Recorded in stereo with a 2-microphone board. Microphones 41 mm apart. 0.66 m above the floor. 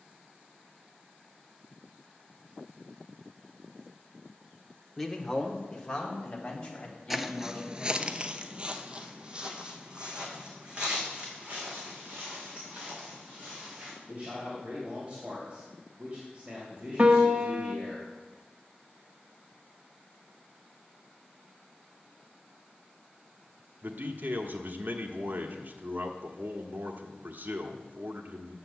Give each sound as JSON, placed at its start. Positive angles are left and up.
{"t": 5.0, "sound": "a man speaking", "side_deg": 5, "distance_m": 1.3}
{"t": 7.1, "sound": "footsteps", "side_deg": -5, "distance_m": 0.7}
{"t": 14.1, "sound": "a man speaking", "side_deg": -30, "distance_m": 3.0}
{"t": 17.0, "sound": "a piano", "side_deg": -30, "distance_m": 1.1}
{"t": 23.8, "sound": "a man speaking", "side_deg": -55, "distance_m": 1.3}